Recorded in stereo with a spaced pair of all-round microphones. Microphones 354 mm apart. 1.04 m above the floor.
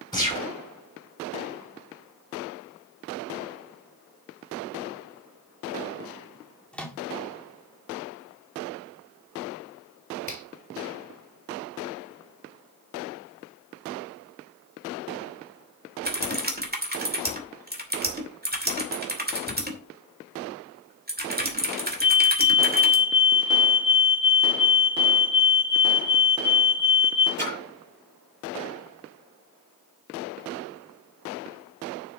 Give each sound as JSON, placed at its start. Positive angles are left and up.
{"t": 0.1, "sound": "a gunshot", "side_deg": 10, "distance_m": 7.0}
{"t": 6.7, "sound": "a microwave", "side_deg": 5, "distance_m": 2.0}
{"t": 10.3, "sound": "a finger snap", "side_deg": 85, "distance_m": 3.0}
{"t": 16.0, "sound": "typing on a keyboard", "side_deg": -25, "distance_m": 2.0}
{"t": 22.0, "sound": "a fire alarm", "side_deg": -35, "distance_m": 5.0}
{"t": 27.4, "sound": "a splash", "side_deg": 10, "distance_m": 6.5}